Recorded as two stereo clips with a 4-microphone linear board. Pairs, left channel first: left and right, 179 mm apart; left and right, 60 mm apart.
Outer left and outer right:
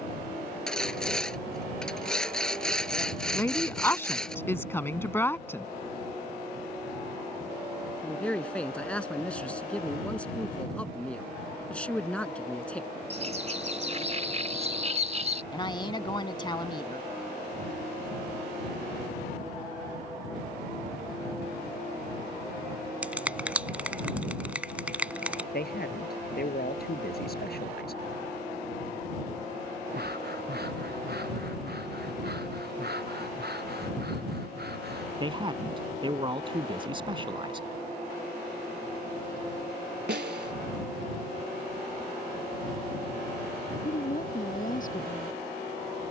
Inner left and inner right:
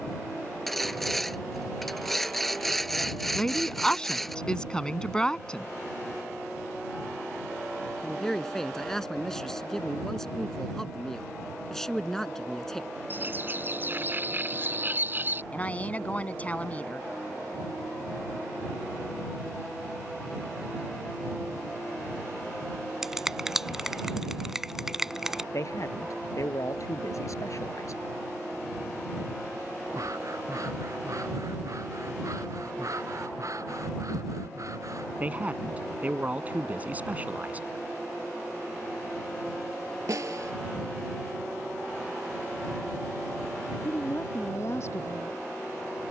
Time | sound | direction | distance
0.7 | sawing | 5° left (ahead or behind) | ?
3.4 | a woman speaking | 15° left (ahead or behind) | ?
8.0 | a man speaking | 5° left (ahead or behind) | ?
13.1 | a bird | 40° right (ahead or behind) | ?
15.5 | a woman speaking | 25° left (ahead or behind) | ?
23.0 | a finger snap | 5° right (ahead or behind) | ?
25.5 | a man speaking | 65° left (ahead or behind) | ?
29.9 | breathing | 65° right (ahead or behind) | ?
35.2 | a man speaking | 30° right (ahead or behind) | ?
40.1 | a snare drum | 70° right (ahead or behind) | ?
43.8 | a woman speaking | 50° left (ahead or behind) | ?